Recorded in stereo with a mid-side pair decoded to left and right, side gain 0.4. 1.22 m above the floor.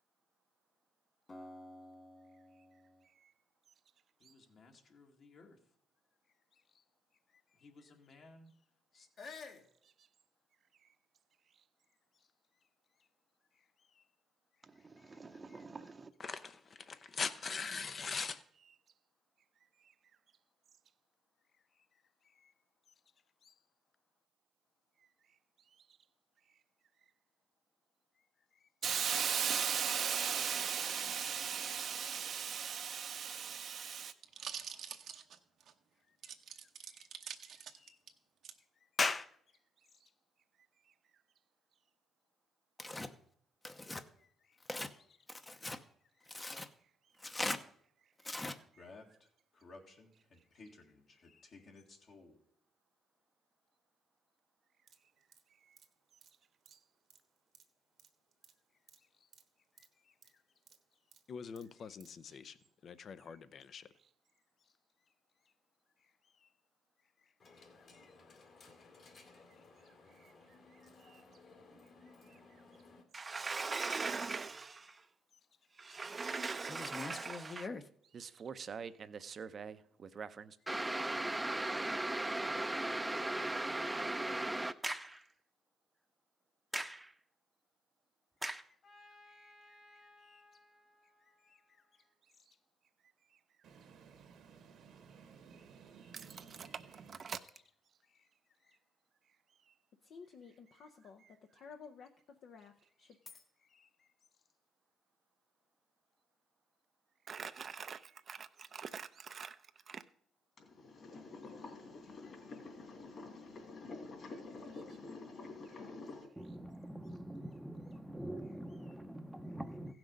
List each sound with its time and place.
1.3 s a guitar: 45° left, 2 m
4.2 s a man speaking: 60° left, 1.8 m
9.2 s a shout: 65° left, 1.6 m
14.6 s boiling: 25° right, 0.7 m
16.2 s tearing paper: 50° left, 0.6 m
28.8 s a hiss: 55° right, 0.7 m
34.2 s a pop: 65° right, 0.9 m
39.0 s a clap: 40° left, 0.5 m
42.8 s tearing paper: 25° left, 0.7 m
48.8 s a man speaking: 65° left, 1.8 m
54.9 s dripping: 60° right, 1.2 m
61.3 s a man speaking: 60° left, 0.6 m
67.4 s a dropped coin: 60° left, 2 m
73.1 s a sliding door: 30° right, 0.5 m
76.7 s a man speaking: 40° left, 0.8 m
78.1 s a man speaking: 45° right, 0.7 m
80.7 s boiling: 10° right, 0.5 m
84.8 s a crack: 5° right, 0.8 m
88.8 s a trumpet: 55° left, 2.5 m
93.6 s a bird: 70° right, 1.4 m
96.1 s keys jangling: 45° right, 0.6 m
97.5 s a finger snap: 25° right, 0.7 m
99.9 s a woman speaking: 70° left, 0.7 m
103.3 s a dropped coin: 50° left, 2.5 m
107.3 s crumpling: 45° right, 0.5 m
110.6 s boiling: 55° left, 3 m
116.4 s breathing: straight ahead, 0.7 m